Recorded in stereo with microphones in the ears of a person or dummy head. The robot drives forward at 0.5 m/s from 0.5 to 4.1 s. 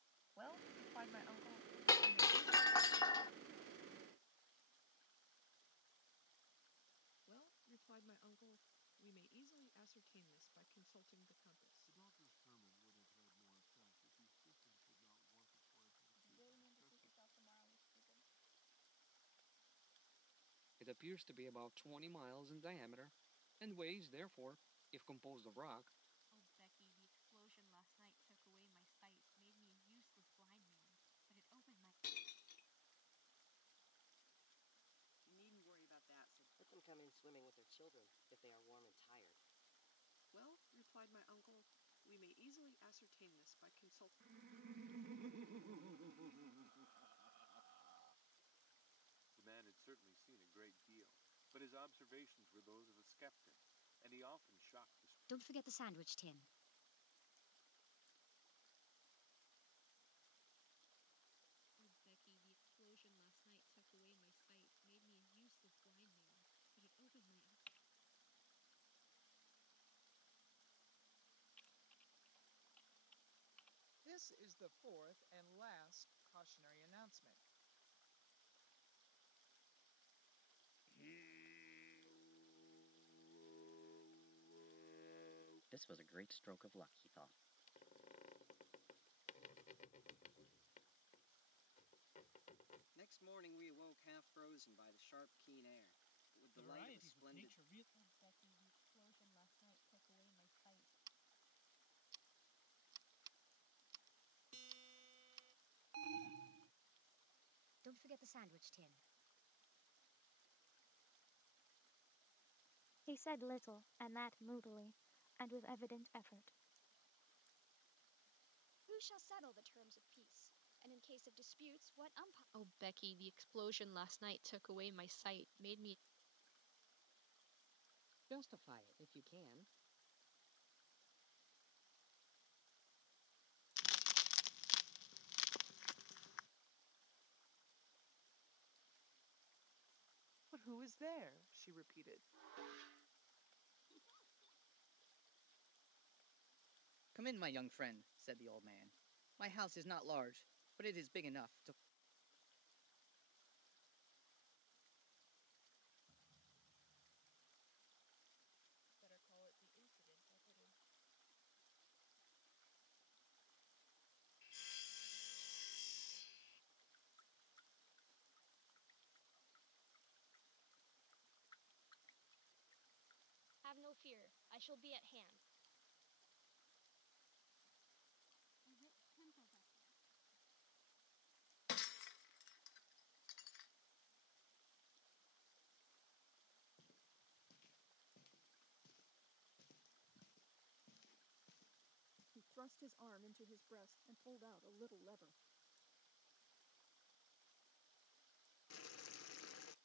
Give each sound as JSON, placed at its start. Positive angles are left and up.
{"t": 0.4, "sound": "a woman speaking", "side_deg": 0}
{"t": 1.9, "sound": "breaking glass", "side_deg": 15}
{"t": 7.3, "sound": "a woman speaking", "side_deg": 60}
{"t": 11.9, "sound": "a man speaking", "side_deg": 20}
{"t": 16.1, "sound": "a woman speaking", "side_deg": 15}
{"t": 20.8, "sound": "a man speaking", "side_deg": -10}
{"t": 26.3, "sound": "a woman speaking", "side_deg": 0}
{"t": 32.0, "sound": "breaking glass", "side_deg": 45}
{"t": 35.3, "sound": "a woman speaking", "side_deg": 85}
{"t": 36.6, "sound": "a man speaking", "side_deg": 25}
{"t": 40.3, "sound": "a woman speaking", "side_deg": 75}
{"t": 44.2, "sound": "laughter", "side_deg": -45}
{"t": 49.4, "sound": "a man speaking", "side_deg": -10}
{"t": 55.3, "sound": "a woman speaking", "side_deg": 75}
{"t": 61.8, "sound": "a woman speaking", "side_deg": 40}
{"t": 67.7, "sound": "typing on a keyboard", "side_deg": 15}
{"t": 74.0, "sound": "a woman speaking", "side_deg": -55}
{"t": 80.9, "sound": "singing", "side_deg": 50}
{"t": 85.7, "sound": "a man speaking", "side_deg": 5}
{"t": 87.7, "sound": "a squeak", "side_deg": 35}
{"t": 93.0, "sound": "a man speaking", "side_deg": 60}
{"t": 96.5, "sound": "a man speaking", "side_deg": 45}
{"t": 97.9, "sound": "a woman speaking", "side_deg": 30}
{"t": 101.1, "sound": "scissors", "side_deg": -20}
{"t": 104.5, "sound": "a guitar", "side_deg": -30}
{"t": 105.9, "sound": "an alarm", "side_deg": -70}
{"t": 107.8, "sound": "a woman speaking", "side_deg": -40}
{"t": 113.1, "sound": "a woman speaking", "side_deg": 15}
{"t": 118.9, "sound": "a woman speaking", "side_deg": -65}
{"t": 122.5, "sound": "a woman speaking", "side_deg": -65}
{"t": 128.3, "sound": "a man speaking", "side_deg": -25}
{"t": 133.8, "sound": "a crack", "side_deg": 65}
{"t": 140.5, "sound": "a woman speaking", "side_deg": -10}
{"t": 142.3, "sound": "dishes clattering", "side_deg": -70}
{"t": 143.9, "sound": "a giggle", "side_deg": 20}
{"t": 147.2, "sound": "a man speaking", "side_deg": -35}
{"t": 156.1, "sound": "a thud", "side_deg": -15}
{"t": 159.0, "sound": "a woman speaking", "side_deg": 45}
{"t": 164.4, "sound": "sawing", "side_deg": 60}
{"t": 166.8, "sound": "a running tap", "side_deg": 25}
{"t": 173.6, "sound": "a woman speaking", "side_deg": -50}
{"t": 178.7, "sound": "a woman speaking", "side_deg": 15}
{"t": 181.7, "sound": "breaking glass", "side_deg": 55}
{"t": 186.8, "sound": "footsteps", "side_deg": 45}
{"t": 192.3, "sound": "a woman speaking", "side_deg": -5}
{"t": 198.7, "sound": "boiling", "side_deg": 70}